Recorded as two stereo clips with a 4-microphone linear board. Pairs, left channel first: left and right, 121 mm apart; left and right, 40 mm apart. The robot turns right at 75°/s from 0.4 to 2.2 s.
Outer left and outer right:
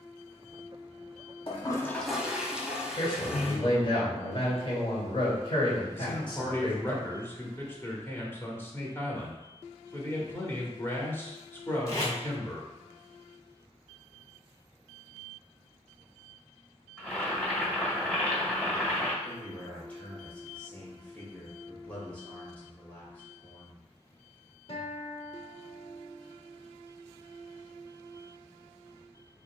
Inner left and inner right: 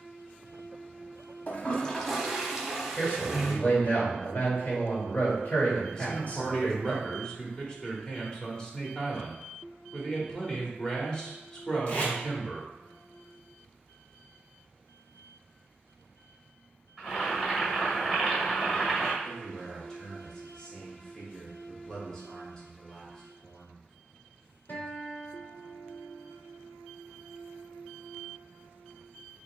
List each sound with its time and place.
1.5 s a toilet flushing: 130° left, 0.8 m; by 3.6 s 170° right, 0.8 m
3.0 s a man speaking: 45° left (ahead or behind), 1.9 m
5.9 s a man speaking: 20° left (ahead or behind), 1.1 m
11.9 s tape being pulled: 30° left (ahead or behind), 1.5 m
17.0 s boiling: 10° left (ahead or behind), 1.9 m
19.2 s a man speaking: 10° left (ahead or behind), 2 m
24.7 s a guitar: 45° left (ahead or behind), 1.3 m